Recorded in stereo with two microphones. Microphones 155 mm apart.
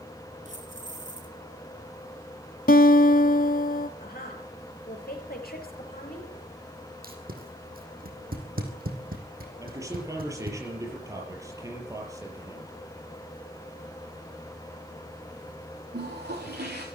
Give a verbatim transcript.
Aha! Will fate play tricks upon me? After some conversation on different topics, King Fox said to him,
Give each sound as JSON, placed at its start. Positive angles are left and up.
{"t": 0.5, "sound": "keys jangling", "side_deg": -50, "distance_m": 2.5}
{"t": 2.7, "sound": "a guitar", "side_deg": 60, "distance_m": 0.5}
{"t": 4.0, "sound": "a woman speaking", "side_deg": 70, "distance_m": 5.0}
{"t": 7.0, "sound": "tape being pulled", "side_deg": -65, "distance_m": 3.5}
{"t": 9.6, "sound": "a man speaking", "side_deg": -20, "distance_m": 5.5}
{"t": 15.9, "sound": "a toilet flushing", "side_deg": -80, "distance_m": 6.0}